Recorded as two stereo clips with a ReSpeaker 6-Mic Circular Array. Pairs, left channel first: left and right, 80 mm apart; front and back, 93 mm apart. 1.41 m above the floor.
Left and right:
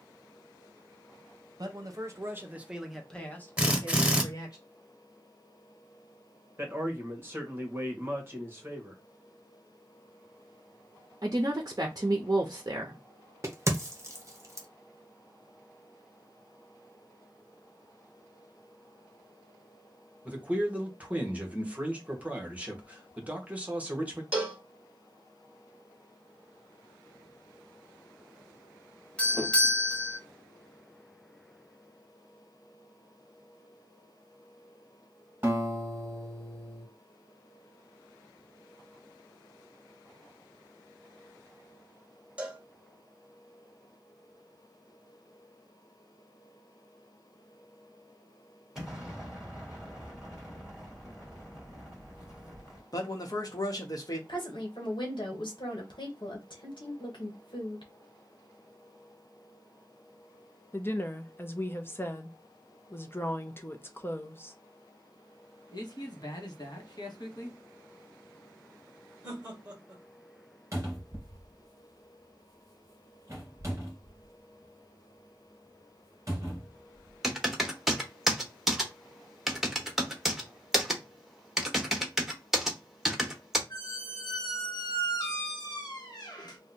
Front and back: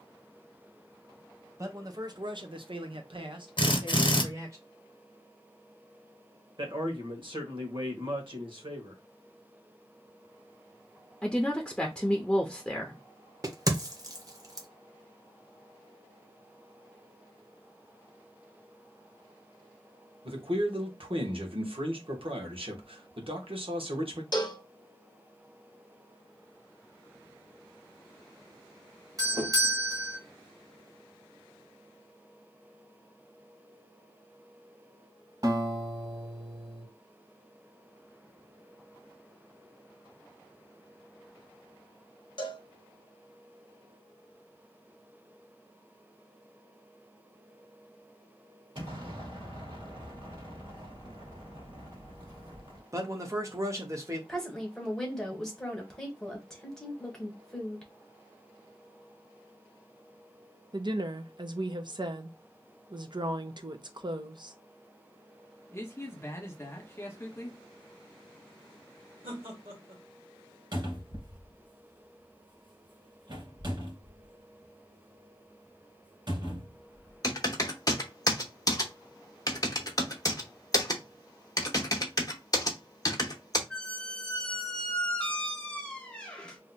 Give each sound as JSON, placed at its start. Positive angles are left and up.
{"t": 1.6, "sound": "a man speaking", "azimuth_deg": -125, "distance_m": 0.9}
{"t": 3.6, "sound": "a drill", "azimuth_deg": -15, "distance_m": 0.8}
{"t": 6.6, "sound": "a man speaking", "azimuth_deg": -150, "distance_m": 1.1}
{"t": 11.2, "sound": "a woman speaking", "azimuth_deg": -80, "distance_m": 0.5}
{"t": 13.4, "sound": "a crack", "azimuth_deg": -135, "distance_m": 0.7}
{"t": 20.2, "sound": "a man speaking", "azimuth_deg": -165, "distance_m": 1.1}
{"t": 24.3, "sound": "a cowbell", "azimuth_deg": -20, "distance_m": 1.0}
{"t": 29.2, "sound": "a doorbell", "azimuth_deg": 155, "distance_m": 0.9}
{"t": 35.4, "sound": "a guitar", "azimuth_deg": -150, "distance_m": 1.9}
{"t": 42.4, "sound": "a cowbell", "azimuth_deg": -20, "distance_m": 0.7}
{"t": 48.8, "sound": "an explosion", "azimuth_deg": -175, "distance_m": 1.8}
{"t": 52.9, "sound": "a man speaking", "azimuth_deg": 125, "distance_m": 0.9}
{"t": 54.3, "sound": "a woman speaking", "azimuth_deg": 85, "distance_m": 1.2}
{"t": 60.7, "sound": "a woman speaking", "azimuth_deg": 145, "distance_m": 0.5}
{"t": 65.7, "sound": "a man speaking", "azimuth_deg": 60, "distance_m": 1.1}
{"t": 69.2, "sound": "laughter", "azimuth_deg": -170, "distance_m": 1.5}
{"t": 70.7, "sound": "a cupboard door", "azimuth_deg": -145, "distance_m": 1.7}
{"t": 77.2, "sound": "typing on a keyboard", "azimuth_deg": -10, "distance_m": 0.7}
{"t": 83.7, "sound": "a squeak", "azimuth_deg": 80, "distance_m": 0.7}